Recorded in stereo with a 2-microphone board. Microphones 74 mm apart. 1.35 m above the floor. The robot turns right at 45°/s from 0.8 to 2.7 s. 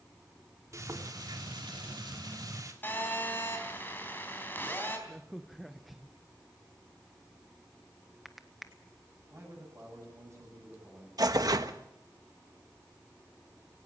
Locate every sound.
0.7 s frying: 135° right, 2.5 m; by 2.7 s 50° right, 2.5 m
2.8 s a phone buzzing: 25° left (ahead or behind), 4 m
5.1 s a crack: centre (ahead or behind), 1.3 m
9.3 s a man speaking: 40° right (ahead or behind), 8.5 m
11.2 s tearing paper: 55° right (ahead or behind), 1.3 m